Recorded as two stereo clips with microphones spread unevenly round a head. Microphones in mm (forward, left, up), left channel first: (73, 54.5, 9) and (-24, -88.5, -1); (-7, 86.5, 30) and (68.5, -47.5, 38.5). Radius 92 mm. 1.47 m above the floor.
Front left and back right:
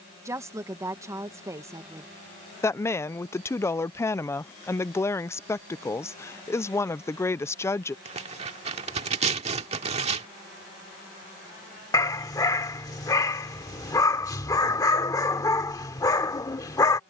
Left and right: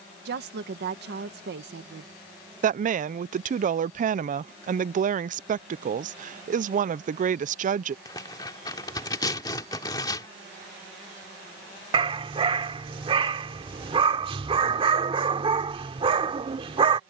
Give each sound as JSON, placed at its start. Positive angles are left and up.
{"t": 0.2, "sound": "a woman speaking", "azimuth_deg": -50}
{"t": 2.6, "sound": "a woman speaking", "azimuth_deg": -20}
{"t": 8.1, "sound": "tearing paper", "azimuth_deg": -175}
{"t": 11.9, "sound": "a dog barking", "azimuth_deg": -10}